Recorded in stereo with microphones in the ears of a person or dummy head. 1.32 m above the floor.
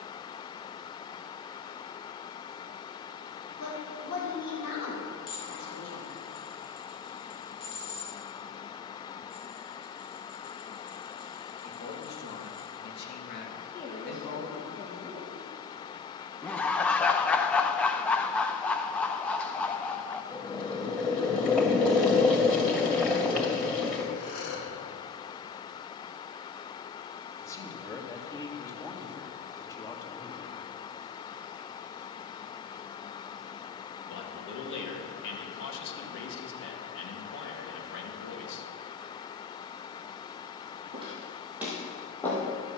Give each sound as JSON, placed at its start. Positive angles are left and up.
{"t": 3.6, "sound": "a woman speaking", "side_deg": 40, "distance_m": 4.5}
{"t": 5.3, "sound": "dishes clattering", "side_deg": 20, "distance_m": 2.5}
{"t": 11.6, "sound": "a man speaking", "side_deg": 45, "distance_m": 1.7}
{"t": 13.7, "sound": "a woman speaking", "side_deg": 15, "distance_m": 1.7}
{"t": 16.4, "sound": "laughter", "side_deg": 0, "distance_m": 0.7}
{"t": 20.3, "sound": "boiling", "side_deg": 10, "distance_m": 2.0}
{"t": 24.1, "sound": "breathing", "side_deg": 70, "distance_m": 3.0}
{"t": 27.4, "sound": "a man speaking", "side_deg": 20, "distance_m": 1.7}
{"t": 34.1, "sound": "a man speaking", "side_deg": 75, "distance_m": 2.0}
{"t": 40.9, "sound": "footsteps", "side_deg": -35, "distance_m": 3.0}